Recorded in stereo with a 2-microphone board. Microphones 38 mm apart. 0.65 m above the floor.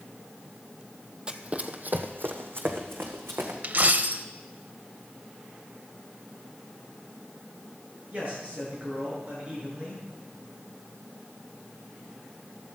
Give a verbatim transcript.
Yes, said the girl unevenly.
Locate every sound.
1.3 s running footsteps: 25° right (ahead or behind), 0.8 m; by 3.5 s 75° right (ahead or behind), 2.5 m
3.6 s a dropped coin: 40° right (ahead or behind), 0.6 m
8.1 s a man speaking: 40° right (ahead or behind), 8.5 m